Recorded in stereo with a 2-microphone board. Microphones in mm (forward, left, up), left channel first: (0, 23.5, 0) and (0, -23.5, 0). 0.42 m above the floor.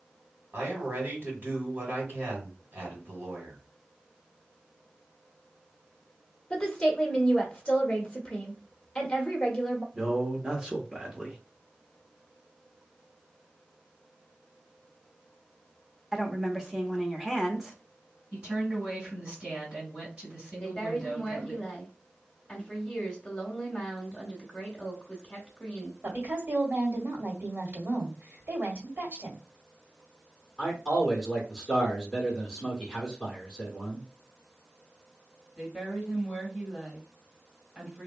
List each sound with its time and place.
0.5 s a man speaking: 55° right (ahead or behind), 1.7 m
6.5 s a woman speaking: 20° left (ahead or behind), 1.1 m
9.9 s a man speaking: 15° right (ahead or behind), 0.7 m
16.1 s a woman speaking: 10° right (ahead or behind), 0.8 m
18.3 s a woman speaking: 30° right (ahead or behind), 2 m
20.6 s a woman speaking: 25° left (ahead or behind), 1.4 m
26.0 s a woman speaking: 50° right (ahead or behind), 1.7 m
30.6 s a man speaking: 5° left (ahead or behind), 1.5 m
35.6 s a woman speaking: 20° right (ahead or behind), 1.6 m